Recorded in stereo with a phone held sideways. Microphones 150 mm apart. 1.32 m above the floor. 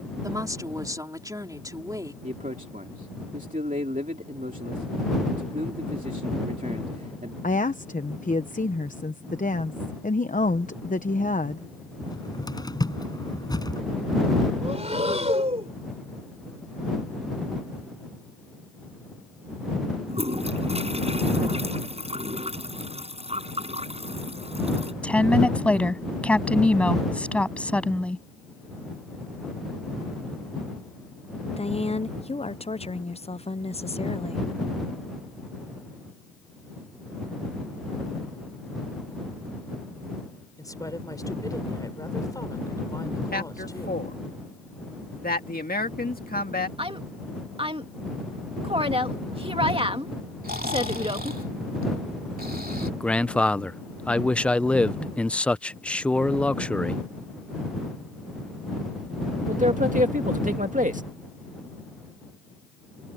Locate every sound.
0.2 s a woman speaking: 25° right (ahead or behind)
2.2 s a man speaking: 60° right (ahead or behind)
7.4 s a woman speaking: 60° left (ahead or behind)
12.0 s a cupboard door: 25° left (ahead or behind)
14.6 s breathing: 45° right (ahead or behind)
20.1 s a toilet flushing: 45° right (ahead or behind)
25.0 s a woman speaking: 10° left (ahead or behind)
31.6 s a woman speaking: 45° left (ahead or behind)
40.6 s a woman speaking: 25° left (ahead or behind)
43.3 s a man speaking: 85° left
46.8 s a woman speaking: 40° right (ahead or behind)
50.4 s snoring: 85° right
53.0 s a man speaking: 5° left (ahead or behind)
59.5 s a man speaking: 60° right (ahead or behind)